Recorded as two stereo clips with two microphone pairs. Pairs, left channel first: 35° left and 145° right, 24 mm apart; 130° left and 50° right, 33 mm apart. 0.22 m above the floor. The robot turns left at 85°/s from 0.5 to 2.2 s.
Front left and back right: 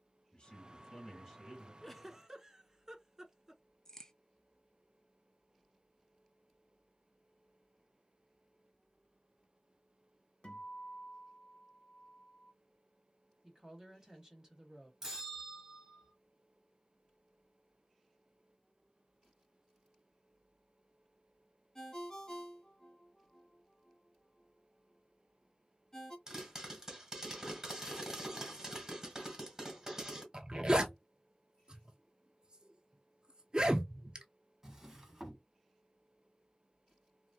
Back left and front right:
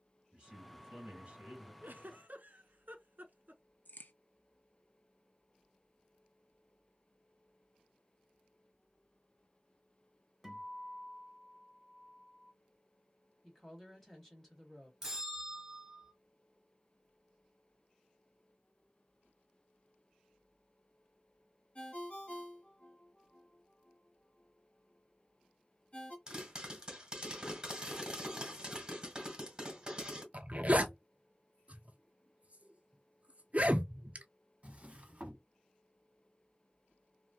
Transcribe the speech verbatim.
You see what the Flemings did? He called her attention to the rope.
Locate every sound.
0.3 s a man speaking: 5° right, 1.5 m; by 1.7 s 105° right, 1.5 m
1.8 s a giggle: 45° right, 0.5 m; by 3.6 s 75° right, 0.5 m
3.9 s a crack: 105° left, 0.6 m
10.4 s a guitar: 35° left, 1.2 m
13.4 s a woman speaking: 160° right, 1.3 m
15.0 s a bell: 105° right, 1.1 m
21.8 s a ringtone: 100° left, 1.5 m
26.3 s a pop: 105° right, 1.9 m
30.3 s a zipper: 95° right, 0.5 m
34.6 s a drawer: 85° right, 1.2 m